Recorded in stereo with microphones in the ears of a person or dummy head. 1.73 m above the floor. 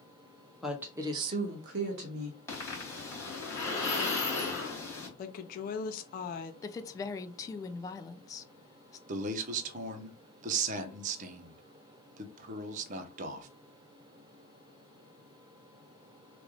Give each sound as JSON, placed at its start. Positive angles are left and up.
{"t": 0.6, "sound": "a woman speaking", "side_deg": -5, "distance_m": 0.8}
{"t": 2.5, "sound": "breathing", "side_deg": 15, "distance_m": 2.0}
{"t": 5.2, "sound": "a woman speaking", "side_deg": 50, "distance_m": 0.6}
{"t": 6.6, "sound": "a woman speaking", "side_deg": 20, "distance_m": 0.5}
{"t": 9.1, "sound": "a man speaking", "side_deg": -45, "distance_m": 0.8}